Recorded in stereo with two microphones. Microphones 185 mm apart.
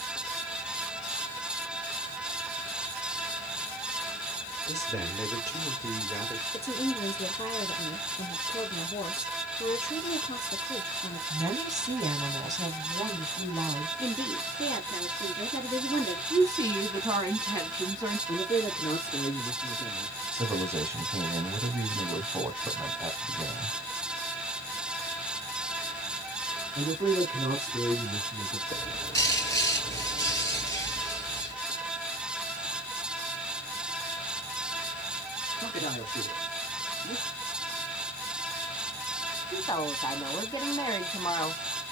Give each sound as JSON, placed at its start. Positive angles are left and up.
{"t": 4.7, "sound": "a man speaking", "side_deg": 5, "distance_m": 2.5}
{"t": 6.5, "sound": "a woman speaking", "side_deg": 35, "distance_m": 2.0}
{"t": 11.3, "sound": "a woman speaking", "side_deg": -20, "distance_m": 1.1}
{"t": 14.0, "sound": "a woman speaking", "side_deg": 10, "distance_m": 2.5}
{"t": 16.3, "sound": "a woman speaking", "side_deg": -20, "distance_m": 1.5}
{"t": 18.3, "sound": "a man speaking", "side_deg": 35, "distance_m": 2.5}
{"t": 20.3, "sound": "a man speaking", "side_deg": -15, "distance_m": 1.1}
{"t": 26.8, "sound": "a man speaking", "side_deg": -35, "distance_m": 1.6}
{"t": 28.7, "sound": "a bird", "side_deg": 15, "distance_m": 2.0}
{"t": 35.6, "sound": "a man speaking", "side_deg": 40, "distance_m": 2.0}
{"t": 39.5, "sound": "a woman speaking", "side_deg": 20, "distance_m": 1.0}